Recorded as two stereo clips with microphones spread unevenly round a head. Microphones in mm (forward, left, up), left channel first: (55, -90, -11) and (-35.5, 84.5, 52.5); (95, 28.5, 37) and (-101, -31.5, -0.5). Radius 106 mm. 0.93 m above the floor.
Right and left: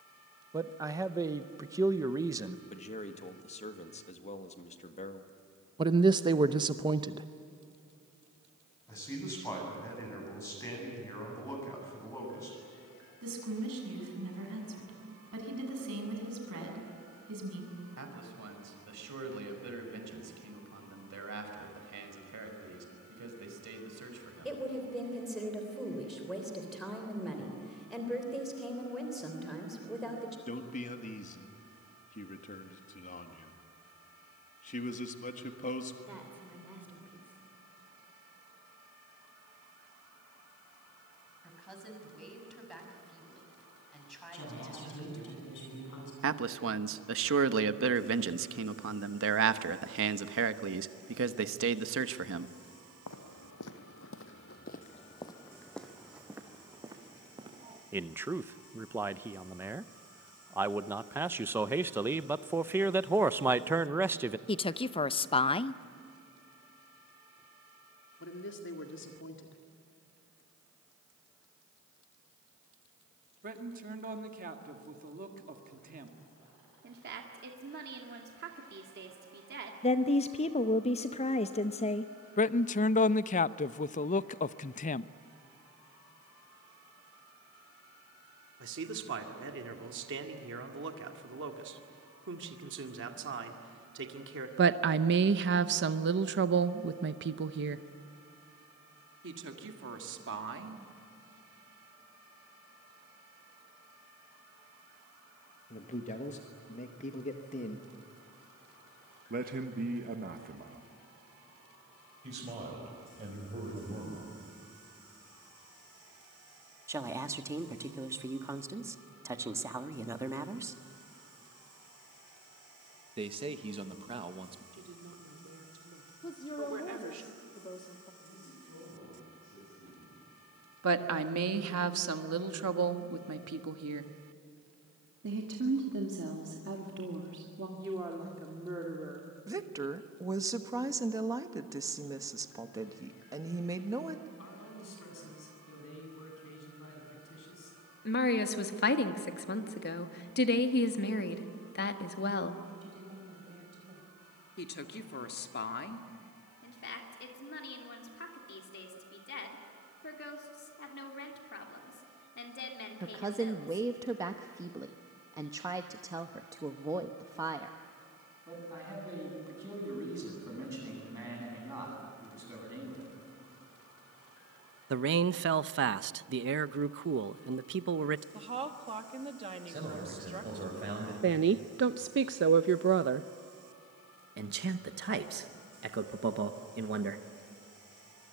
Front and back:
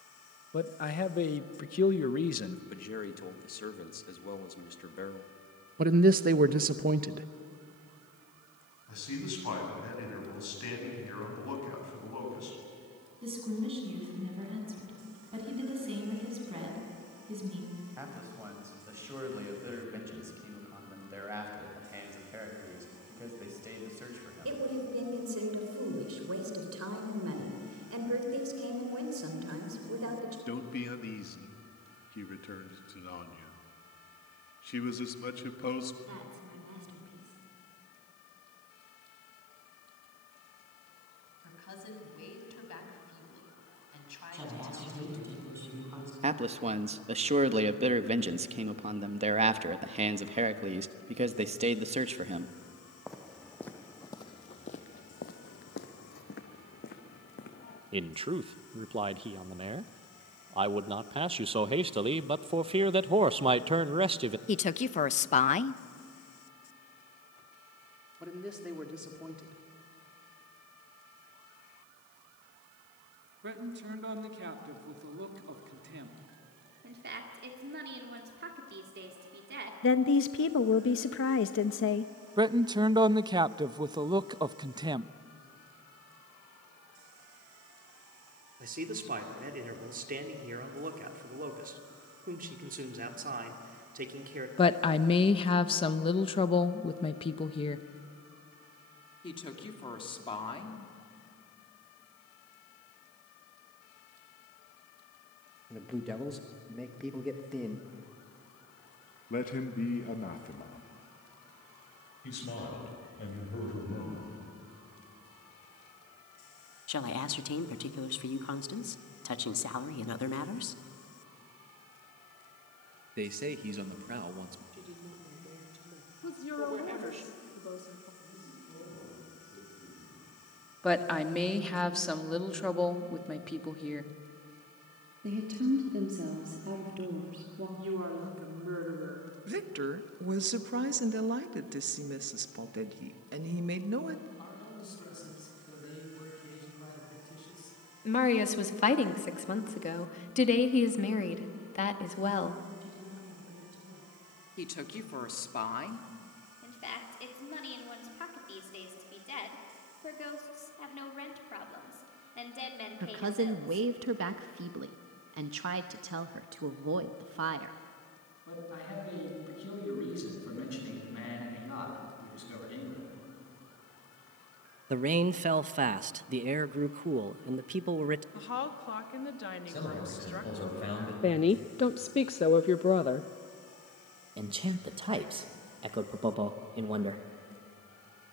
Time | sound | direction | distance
0.5 | a man speaking | 25° left | 0.9 m
2.7 | a man speaking | 30° right | 1.7 m
5.8 | a man speaking | 165° right | 0.7 m
8.9 | a man speaking | 15° left | 9 m
13.2 | a woman speaking | 135° left | 7.5 m
18.0 | a man speaking | 120° left | 5.5 m
24.4 | a woman speaking | 150° right | 3.5 m
30.5 | a man speaking | 30° right | 1.6 m
36.1 | a woman speaking | 160° right | 3.5 m
41.4 | a woman speaking | 25° left | 6 m
44.3 | a woman speaking | 85° right | 9.5 m
46.2 | a man speaking | 145° left | 1.1 m
53.1 | footsteps | 70° right | 2.0 m
57.9 | a man speaking | 145° right | 0.6 m
64.5 | a woman speaking | 35° right | 0.7 m
68.2 | a man speaking | 80° right | 1.8 m
73.4 | a man speaking | 170° left | 2.0 m
76.8 | a woman speaking | 160° left | 2 m
79.8 | a woman speaking | 15° right | 0.8 m
82.4 | a man speaking | 100° right | 0.5 m
88.6 | a man speaking | 150° left | 2.0 m
94.6 | a woman speaking | 85° left | 0.8 m
99.2 | a woman speaking | 85° left | 2.5 m
105.7 | a man speaking | 80° right | 1.5 m
109.3 | a man speaking | 65° left | 1.4 m
112.2 | a man speaking | 60° left | 4.5 m
116.9 | a woman speaking | 40° left | 1.4 m
123.2 | a man speaking | 170° right | 1.3 m
124.7 | a woman speaking | 140° left | 3 m
126.2 | a woman speaking | straight ahead | 1.7 m
128.2 | a man speaking | 45° right | 10 m
130.8 | a woman speaking | 105° left | 1.7 m
135.2 | a woman speaking | 155° left | 2.5 m
137.8 | a woman speaking | 165° right | 2.5 m
139.5 | a woman speaking | 160° right | 1.3 m
144.4 | a man speaking | 50° right | 7 m
148.1 | a woman speaking | 40° right | 1.4 m
152.8 | a woman speaking | 175° left | 6 m
154.6 | a woman speaking | 35° right | 1.8 m
156.6 | a woman speaking | 45° right | 3 m
163.0 | a woman speaking | 165° right | 0.8 m
168.5 | a man speaking | 40° left | 9.5 m
174.9 | a man speaking | 155° left | 0.6 m
178.3 | a woman speaking | 50° left | 2.0 m
179.7 | a man speaking | 65° left | 4.5 m
181.2 | a woman speaking | 80° left | 0.5 m
184.4 | a man speaking | 155° left | 1.0 m